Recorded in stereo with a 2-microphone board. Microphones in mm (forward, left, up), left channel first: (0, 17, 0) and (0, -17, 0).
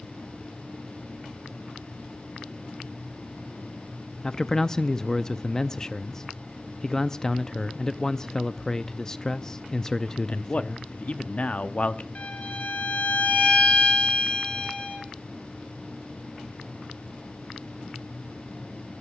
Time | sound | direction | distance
4.2 | a man speaking | 20° left (ahead or behind) | 0.5 m
10.3 | a man speaking | 45° left (ahead or behind) | 0.8 m
12.2 | a violin | 45° left (ahead or behind) | 2.5 m